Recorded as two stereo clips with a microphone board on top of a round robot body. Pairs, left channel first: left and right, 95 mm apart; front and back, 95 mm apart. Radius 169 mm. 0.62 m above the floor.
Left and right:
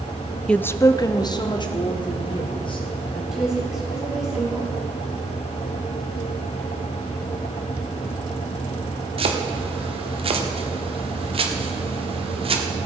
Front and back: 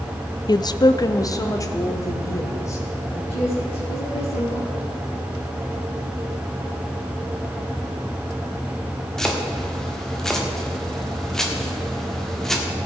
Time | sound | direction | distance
0.5 | a woman speaking | 10° left | 0.6 m
3.3 | a woman speaking | 5° right | 5.5 m
9.2 | chopping | 85° right | 1.5 m